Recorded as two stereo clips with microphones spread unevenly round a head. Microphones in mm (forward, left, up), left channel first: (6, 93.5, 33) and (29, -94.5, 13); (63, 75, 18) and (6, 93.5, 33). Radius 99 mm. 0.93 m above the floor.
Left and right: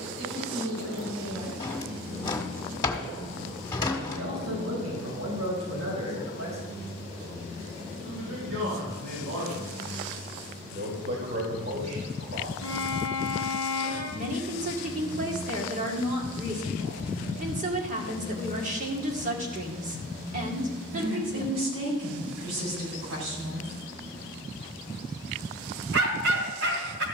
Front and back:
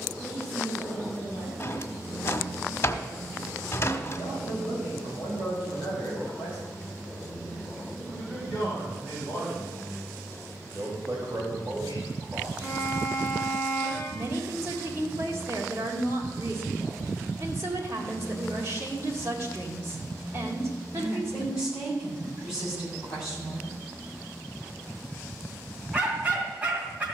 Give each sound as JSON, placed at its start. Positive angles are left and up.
{"t": 0.2, "sound": "a woman speaking", "azimuth_deg": -80, "distance_m": 6.5}
{"t": 1.6, "sound": "a drawer", "azimuth_deg": 25, "distance_m": 1.6}
{"t": 4.2, "sound": "a man speaking", "azimuth_deg": -85, "distance_m": 4.5}
{"t": 8.0, "sound": "a man speaking", "azimuth_deg": -110, "distance_m": 4.0}
{"t": 10.7, "sound": "a man speaking", "azimuth_deg": -130, "distance_m": 3.0}
{"t": 12.6, "sound": "a violin", "azimuth_deg": -110, "distance_m": 6.0}
{"t": 14.2, "sound": "a woman speaking", "azimuth_deg": -135, "distance_m": 2.0}
{"t": 20.9, "sound": "a woman speaking", "azimuth_deg": -80, "distance_m": 4.5}
{"t": 25.9, "sound": "a dog barking", "azimuth_deg": -115, "distance_m": 1.9}